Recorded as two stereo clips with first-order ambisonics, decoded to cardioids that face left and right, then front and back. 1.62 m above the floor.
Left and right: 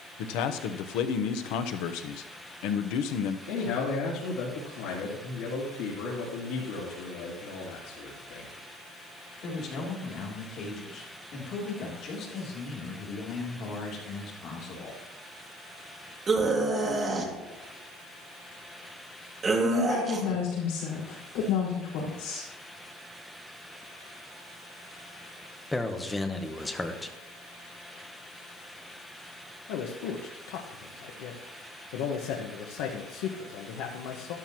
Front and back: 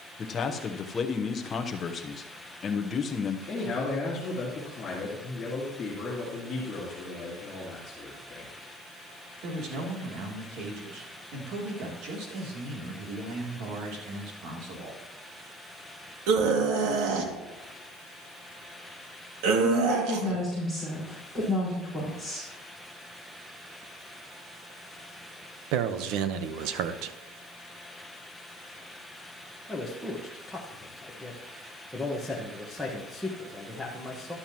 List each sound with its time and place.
0.2 s a man speaking: 65° left, 1.0 m
3.5 s a man speaking: 70° left, 3 m
9.4 s a man speaking: 140° left, 3 m
16.3 s a scream: 160° right, 2 m
19.6 s a woman speaking: 105° left, 5 m
25.7 s a man speaking: 170° left, 1.0 m
29.7 s a man speaking: 90° left, 1.3 m